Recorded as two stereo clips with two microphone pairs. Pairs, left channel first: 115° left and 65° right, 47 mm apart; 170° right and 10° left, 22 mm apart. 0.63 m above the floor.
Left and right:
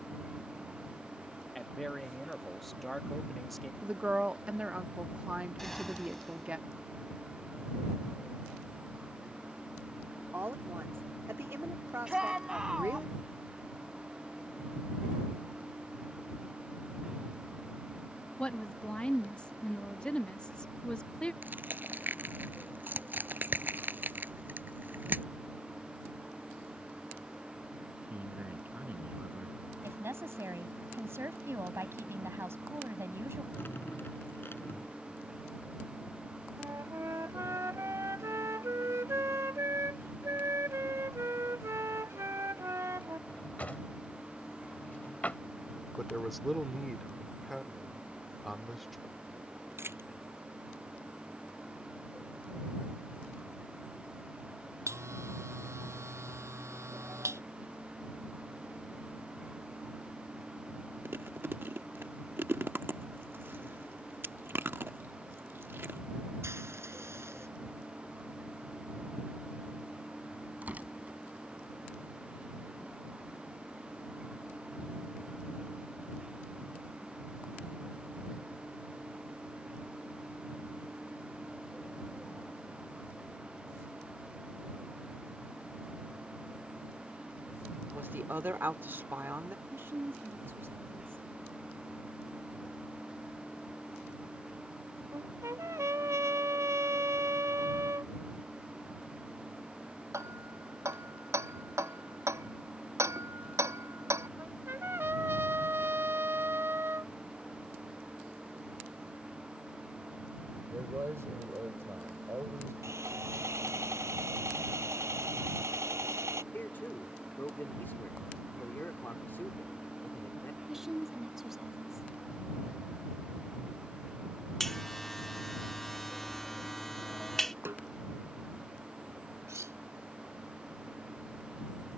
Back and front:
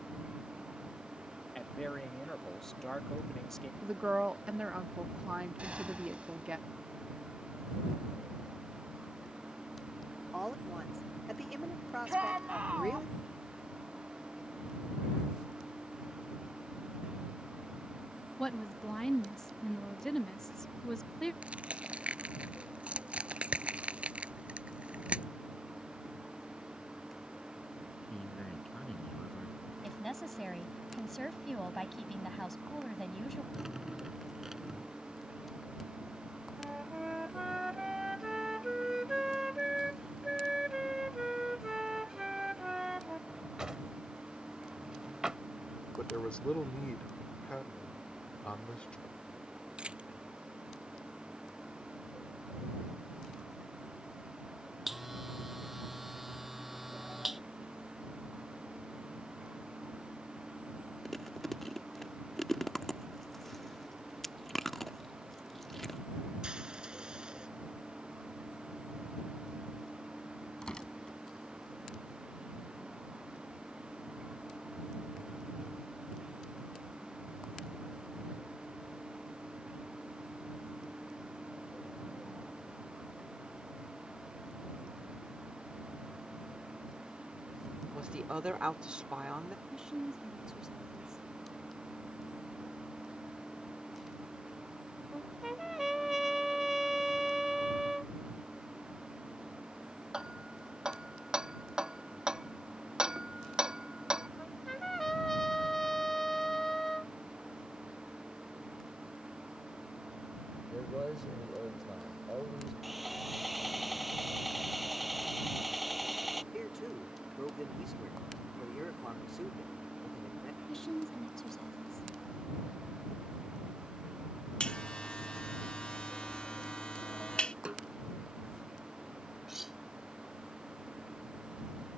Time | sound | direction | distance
1.6 | a man speaking | 155° right | ?
3.8 | a woman speaking | 10° right | ?
5.6 | an explosion | 35° left | ?
10.3 | a woman speaking | 85° right | ?
12.1 | a shout | 10° left | ?
18.4 | a woman speaking | 165° left | ?
21.4 | crushing | 15° right | ?
28.1 | a man speaking | 115° right | ?
29.8 | a woman speaking | 90° right | ?
33.5 | dripping | 80° left | ?
36.6 | a flute | 55° right | ?
43.3 | a drawer | 65° left | ?
46.0 | a man speaking | 150° right | ?
49.8 | a dropped coin | 30° right | ?
54.9 | a buzzer | 70° right | ?
61.0 | chewing | 95° right | ?
66.4 | frying | 40° right | ?
70.6 | tearing paper | 115° right | ?
87.9 | a woman speaking | 25° right | ?
89.7 | a woman speaking | 45° right | ?
95.1 | a trumpet | 65° right | ?
100.1 | hammering | 45° right | ?
104.4 | a trumpet | 95° right | ?
110.7 | a man speaking | 65° right | ?
112.8 | sawing | 75° right | ?
116.5 | a man speaking | 80° left | ?
120.6 | a woman speaking | 130° right | ?
124.6 | a buzzer | 160° right | ?
127.7 | a snare drum | 25° right | ?
129.5 | cutlery clinking | 65° right | ?